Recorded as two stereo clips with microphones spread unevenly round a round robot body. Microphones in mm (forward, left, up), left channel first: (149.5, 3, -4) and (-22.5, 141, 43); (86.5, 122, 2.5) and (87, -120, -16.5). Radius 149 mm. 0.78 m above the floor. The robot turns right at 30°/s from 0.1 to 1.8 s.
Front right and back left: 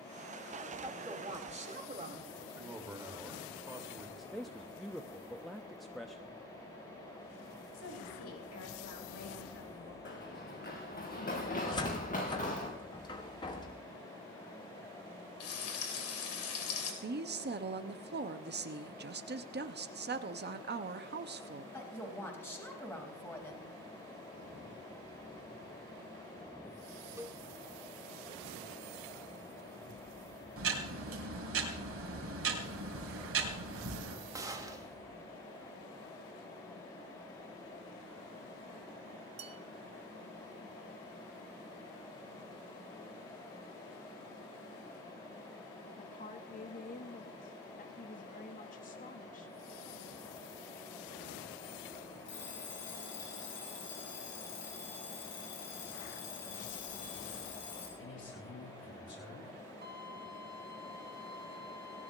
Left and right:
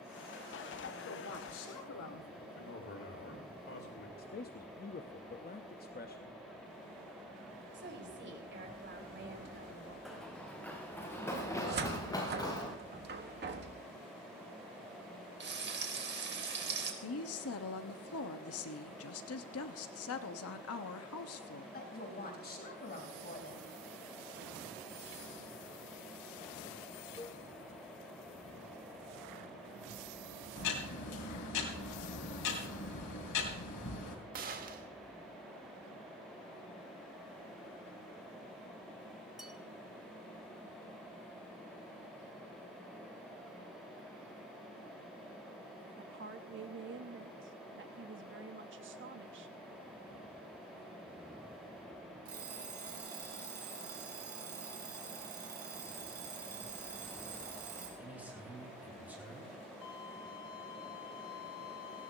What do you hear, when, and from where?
0.8 s a woman speaking: 60° left, 4.5 m; by 2.3 s 90° left, 4.5 m
2.4 s a man speaking: 65° left, 3.5 m
4.2 s a man speaking: 45° left, 1.0 m
7.7 s a woman speaking: 50° right, 4.5 m
10.1 s running footsteps: straight ahead, 4 m; by 12.7 s 20° left, 7 m
11.7 s a cupboard door: 90° right, 1.3 m
15.4 s frying: 50° right, 3 m
17.0 s a woman speaking: 100° left, 1.2 m
21.7 s a woman speaking: 40° left, 4 m
27.2 s a cowbell: 50° left, 0.8 m
30.6 s ticking: 125° left, 2.5 m
34.3 s a gunshot: 135° right, 1.0 m
39.4 s a bell: 165° right, 0.7 m
46.0 s a woman speaking: 75° right, 0.8 m
52.2 s an alarm clock: 70° right, 4.5 m
58.0 s a man speaking: 5° right, 9.5 m
59.8 s a violin: 100° left, 4 m